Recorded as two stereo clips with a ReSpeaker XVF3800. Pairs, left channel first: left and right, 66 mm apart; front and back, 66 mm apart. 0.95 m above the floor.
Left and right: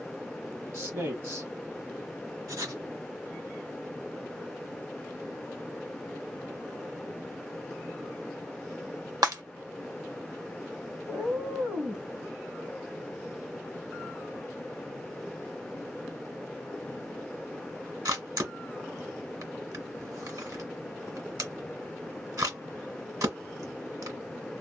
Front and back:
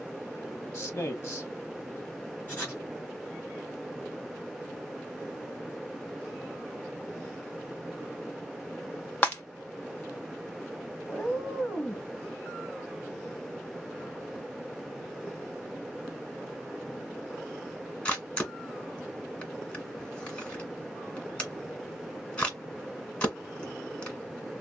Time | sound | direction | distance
0.7 | a man speaking | 55° right | 1.8 m
2.5 | writing | 70° right | 4 m
9.2 | breaking glass | 65° right | 1.5 m
11.1 | a cat meowing | 60° right | 3.5 m
18.1 | a camera shutter | 70° right | 1.9 m